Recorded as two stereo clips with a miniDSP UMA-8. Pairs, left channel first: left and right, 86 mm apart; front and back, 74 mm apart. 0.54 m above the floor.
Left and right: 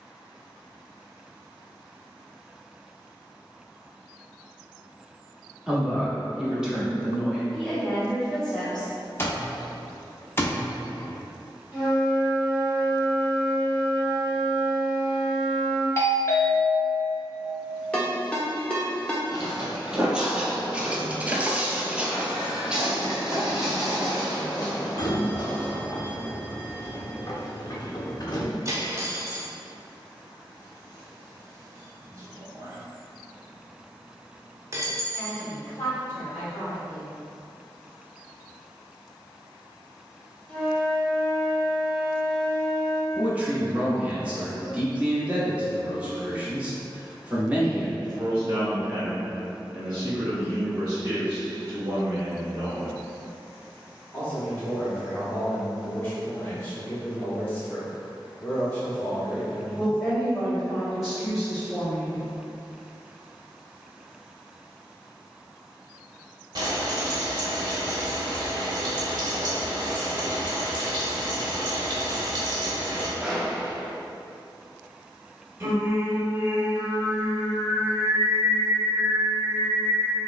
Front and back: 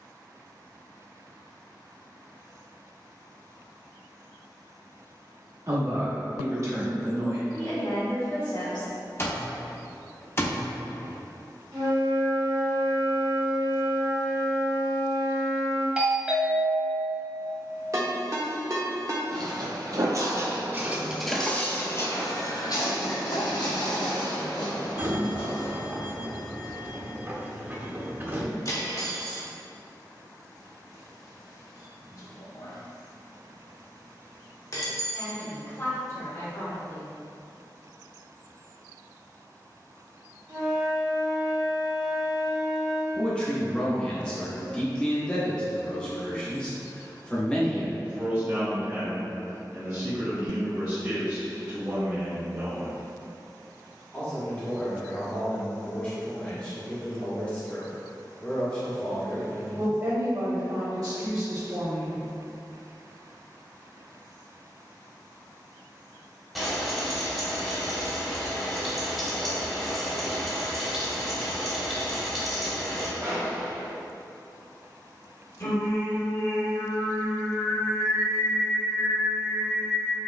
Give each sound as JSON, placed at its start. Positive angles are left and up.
{"t": 5.7, "sound": "a woman speaking", "azimuth_deg": -170, "distance_m": 1.0}
{"t": 7.5, "sound": "a woman speaking", "azimuth_deg": 5, "distance_m": 1.7}
{"t": 9.2, "sound": "an alarm clock", "azimuth_deg": 40, "distance_m": 0.6}
{"t": 11.7, "sound": "a flute", "azimuth_deg": -160, "distance_m": 1.6}
{"t": 16.0, "sound": "a doorbell", "azimuth_deg": 115, "distance_m": 1.2}
{"t": 17.9, "sound": "a ringtone", "azimuth_deg": 165, "distance_m": 0.9}
{"t": 19.3, "sound": "footsteps", "azimuth_deg": -175, "distance_m": 1.1}
{"t": 25.0, "sound": "a sliding door", "azimuth_deg": 125, "distance_m": 0.6}
{"t": 28.6, "sound": "cutlery clinking", "azimuth_deg": -40, "distance_m": 0.7}
{"t": 35.1, "sound": "a woman speaking", "azimuth_deg": 30, "distance_m": 1.8}
{"t": 40.5, "sound": "a flute", "azimuth_deg": 160, "distance_m": 1.2}
{"t": 43.1, "sound": "a man speaking", "azimuth_deg": -50, "distance_m": 0.9}
{"t": 48.0, "sound": "a man speaking", "azimuth_deg": -145, "distance_m": 1.5}
{"t": 54.1, "sound": "a man speaking", "azimuth_deg": 50, "distance_m": 1.0}
{"t": 59.8, "sound": "a woman speaking", "azimuth_deg": -175, "distance_m": 2.0}
{"t": 66.5, "sound": "frying", "azimuth_deg": -90, "distance_m": 1.1}
{"t": 73.2, "sound": "a gunshot", "azimuth_deg": -155, "distance_m": 1.5}
{"t": 75.6, "sound": "singing", "azimuth_deg": -35, "distance_m": 1.3}